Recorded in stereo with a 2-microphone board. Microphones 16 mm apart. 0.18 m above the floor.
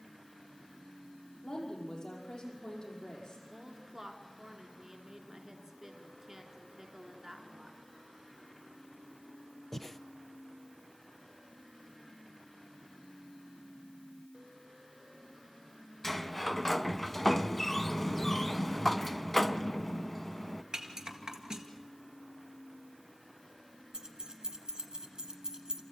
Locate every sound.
1.4 s a woman speaking: 35° left (ahead or behind), 5.5 m
3.5 s a woman speaking: 35° right (ahead or behind), 2.5 m
9.7 s breathing: 20° left (ahead or behind), 0.7 m
16.0 s a sliding door: 20° left (ahead or behind), 0.6 m
20.7 s a rattle: 50° right (ahead or behind), 2.0 m
23.9 s keys jangling: 55° right (ahead or behind), 1.4 m